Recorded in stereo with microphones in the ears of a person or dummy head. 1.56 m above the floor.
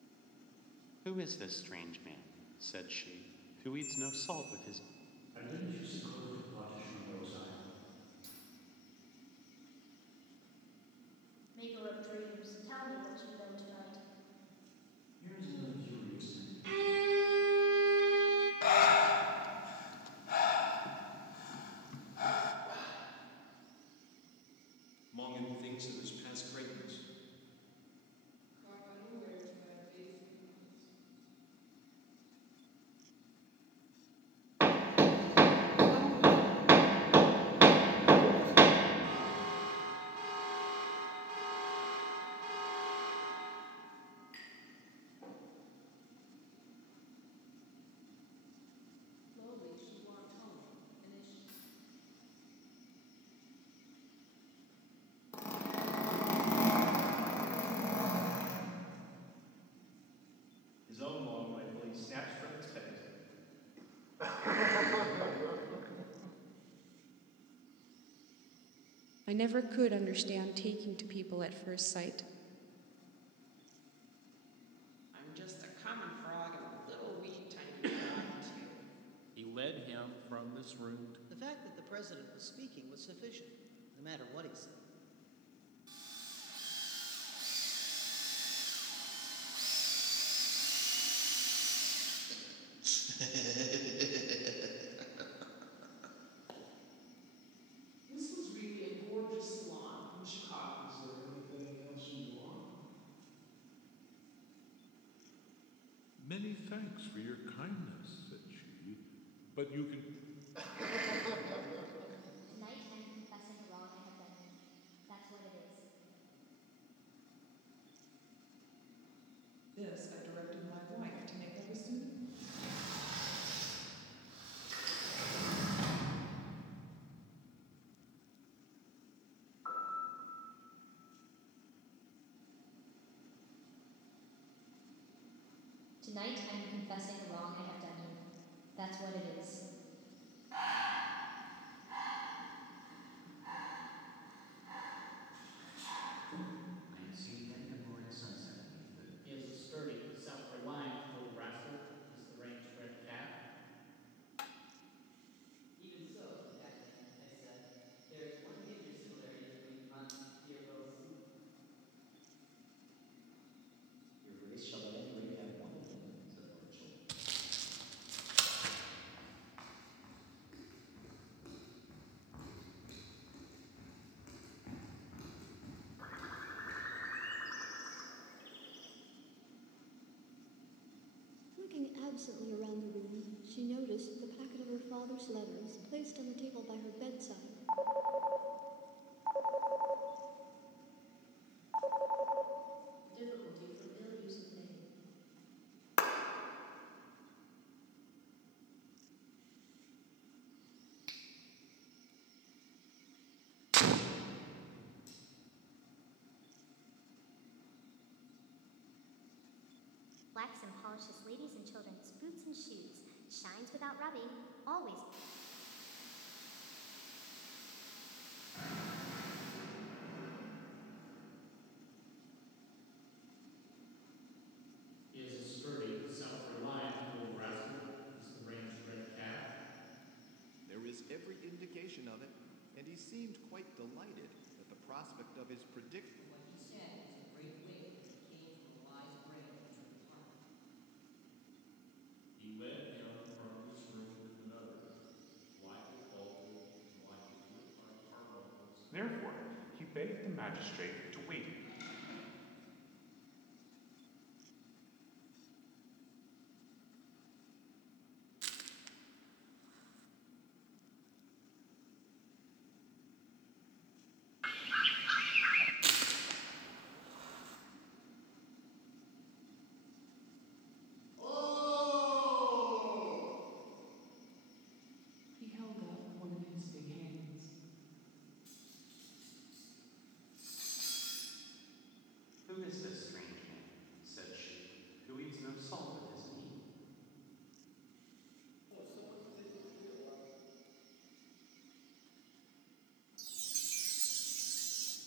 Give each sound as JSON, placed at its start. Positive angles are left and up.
{"t": 1.1, "sound": "a man speaking", "side_deg": 5, "distance_m": 0.6}
{"t": 3.8, "sound": "a bell", "side_deg": 75, "distance_m": 4.5}
{"t": 5.3, "sound": "a man speaking", "side_deg": -25, "distance_m": 4.0}
{"t": 8.2, "sound": "a dropped coin", "side_deg": -25, "distance_m": 5.0}
{"t": 11.5, "sound": "a woman speaking", "side_deg": 25, "distance_m": 4.0}
{"t": 15.2, "sound": "a man speaking", "side_deg": 55, "distance_m": 3.5}
{"t": 16.6, "sound": "a violin", "side_deg": -70, "distance_m": 1.3}
{"t": 18.6, "sound": "breathing", "side_deg": 55, "distance_m": 0.7}
{"t": 22.6, "sound": "whispering", "side_deg": 20, "distance_m": 1.9}
{"t": 25.1, "sound": "a man speaking", "side_deg": 65, "distance_m": 2.0}
{"t": 28.6, "sound": "a woman speaking", "side_deg": -50, "distance_m": 6.5}
{"t": 34.6, "sound": "hammering", "side_deg": -15, "distance_m": 0.6}
{"t": 39.0, "sound": "a buzzer", "side_deg": -55, "distance_m": 5.0}
{"t": 44.3, "sound": "tapping", "side_deg": 10, "distance_m": 5.0}
{"t": 49.4, "sound": "a woman speaking", "side_deg": 65, "distance_m": 1.2}
{"t": 51.5, "sound": "a dropped coin", "side_deg": 5, "distance_m": 6.0}
{"t": 55.3, "sound": "a zipper", "side_deg": 15, "distance_m": 1.5}
{"t": 60.9, "sound": "a man speaking", "side_deg": 0, "distance_m": 3.0}
{"t": 63.8, "sound": "laughter", "side_deg": -10, "distance_m": 0.8}
{"t": 69.3, "sound": "a woman speaking", "side_deg": -60, "distance_m": 0.5}
{"t": 75.1, "sound": "a woman speaking", "side_deg": -60, "distance_m": 1.9}
{"t": 77.8, "sound": "a cough", "side_deg": -65, "distance_m": 1.0}
{"t": 79.4, "sound": "a man speaking", "side_deg": -85, "distance_m": 0.8}
{"t": 81.3, "sound": "a man speaking", "side_deg": -55, "distance_m": 0.9}
{"t": 85.9, "sound": "a drill", "side_deg": -15, "distance_m": 1.5}
{"t": 92.3, "sound": "laughter", "side_deg": -70, "distance_m": 1.0}
{"t": 96.5, "sound": "a pop", "side_deg": 20, "distance_m": 1.6}
{"t": 98.1, "sound": "a woman speaking", "side_deg": -25, "distance_m": 5.5}
{"t": 100.8, "sound": "a man speaking", "side_deg": -20, "distance_m": 2.5}
{"t": 106.2, "sound": "a man speaking", "side_deg": 55, "distance_m": 0.9}
{"t": 110.1, "sound": "laughter", "side_deg": -10, "distance_m": 1.2}
{"t": 112.5, "sound": "a woman speaking", "side_deg": -25, "distance_m": 1.2}
{"t": 119.8, "sound": "a woman speaking", "side_deg": -45, "distance_m": 2.5}
{"t": 122.2, "sound": "a sliding door", "side_deg": -40, "distance_m": 4.0}
{"t": 129.7, "sound": "a piano", "side_deg": 25, "distance_m": 4.0}
{"t": 136.0, "sound": "a woman speaking", "side_deg": -25, "distance_m": 1.2}
{"t": 140.5, "sound": "breathing", "side_deg": -10, "distance_m": 4.0}
{"t": 146.9, "sound": "a man speaking", "side_deg": -15, "distance_m": 5.0}
{"t": 149.2, "sound": "a man speaking", "side_deg": 0, "distance_m": 6.5}
{"t": 154.4, "sound": "tapping", "side_deg": 70, "distance_m": 0.6}
{"t": 155.8, "sound": "a man speaking", "side_deg": 25, "distance_m": 4.0}
{"t": 160.1, "sound": "cutlery clinking", "side_deg": -30, "distance_m": 2.5}
{"t": 164.2, "sound": "a man speaking", "side_deg": -25, "distance_m": 3.0}
{"t": 167.1, "sound": "sawing", "side_deg": -75, "distance_m": 1.1}
{"t": 169.1, "sound": "footsteps", "side_deg": 0, "distance_m": 4.0}
{"t": 176.0, "sound": "a bird", "side_deg": 20, "distance_m": 1.0}
{"t": 181.6, "sound": "a woman speaking", "side_deg": -40, "distance_m": 0.9}
{"t": 187.7, "sound": "a phone ringing", "side_deg": -15, "distance_m": 0.9}
{"t": 193.1, "sound": "a woman speaking", "side_deg": 35, "distance_m": 4.5}
{"t": 196.0, "sound": "a clap", "side_deg": 70, "distance_m": 1.2}
{"t": 201.1, "sound": "a finger snap", "side_deg": -20, "distance_m": 0.5}
{"t": 203.7, "sound": "a gunshot", "side_deg": -70, "distance_m": 0.5}
{"t": 205.1, "sound": "cutlery clinking", "side_deg": 80, "distance_m": 6.0}
{"t": 210.3, "sound": "a woman speaking", "side_deg": -65, "distance_m": 0.8}
{"t": 215.1, "sound": "a hiss", "side_deg": 5, "distance_m": 2.0}
{"t": 218.5, "sound": "knocking", "side_deg": 20, "distance_m": 4.0}
{"t": 225.1, "sound": "a man speaking", "side_deg": 65, "distance_m": 5.5}
{"t": 230.7, "sound": "a man speaking", "side_deg": -50, "distance_m": 0.6}
{"t": 236.2, "sound": "a man speaking", "side_deg": 85, "distance_m": 3.5}
{"t": 242.4, "sound": "a man speaking", "side_deg": 75, "distance_m": 5.5}
{"t": 248.9, "sound": "a man speaking", "side_deg": -10, "distance_m": 1.9}
{"t": 251.6, "sound": "a drawer", "side_deg": 60, "distance_m": 2.5}
{"t": 258.4, "sound": "crushing", "side_deg": -75, "distance_m": 0.8}
{"t": 264.4, "sound": "a bird", "side_deg": 5, "distance_m": 0.5}
{"t": 265.8, "sound": "crushing", "side_deg": -30, "distance_m": 0.8}
{"t": 271.2, "sound": "a shout", "side_deg": 65, "distance_m": 5.0}
{"t": 275.4, "sound": "a woman speaking", "side_deg": -5, "distance_m": 3.0}
{"t": 278.4, "sound": "cutlery clinking", "side_deg": 10, "distance_m": 5.0}
{"t": 282.5, "sound": "a man speaking", "side_deg": 20, "distance_m": 3.0}
{"t": 288.7, "sound": "a microwave", "side_deg": 80, "distance_m": 2.5}
{"t": 293.2, "sound": "a chime", "side_deg": -80, "distance_m": 0.7}